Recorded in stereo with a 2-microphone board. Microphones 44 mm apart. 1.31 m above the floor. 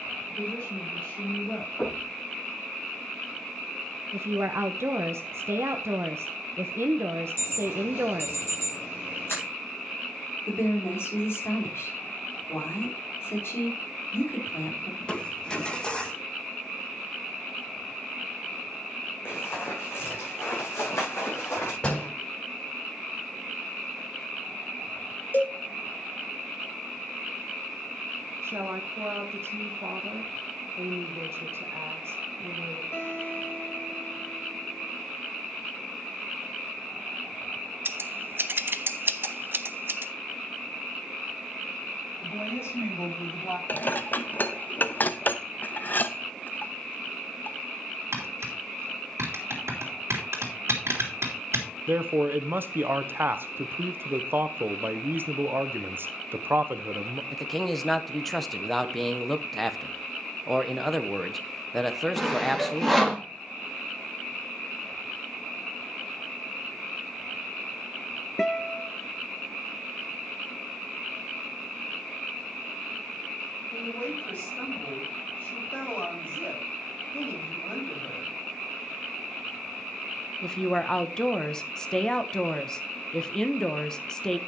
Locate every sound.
0.3 s a woman speaking: 25° left (ahead or behind), 5 m
1.8 s knocking: 50° left (ahead or behind), 5.5 m
4.1 s a woman speaking: 70° right (ahead or behind), 0.8 m
7.4 s an alarm: 60° left (ahead or behind), 5 m
10.5 s a woman speaking: 70° left (ahead or behind), 3 m
15.0 s crushing: 20° left (ahead or behind), 1.4 m
19.2 s running footsteps: 60° left (ahead or behind), 4 m; by 21.7 s 65° left (ahead or behind), 6.5 m
21.8 s a door slam: 30° left (ahead or behind), 5 m
25.3 s a cowbell: 45° left (ahead or behind), 1.6 m
28.4 s a woman speaking: 75° right (ahead or behind), 1.5 m
32.9 s a guitar: 70° left (ahead or behind), 2.5 m
37.9 s scissors: 55° right (ahead or behind), 0.6 m
42.2 s a woman speaking: 70° left (ahead or behind), 3.5 m
43.7 s dishes clattering: 45° left (ahead or behind), 0.6 m
48.1 s tapping: 85° right, 2.5 m
51.9 s a man speaking: 55° right (ahead or behind), 0.7 m
57.3 s a man speaking: centre (ahead or behind), 0.9 m
62.2 s sawing: 5° left (ahead or behind), 1.6 m
68.4 s a guitar: 5° left (ahead or behind), 0.6 m
73.7 s a woman speaking: 40° left (ahead or behind), 6 m
80.4 s a woman speaking: 15° left (ahead or behind), 1.0 m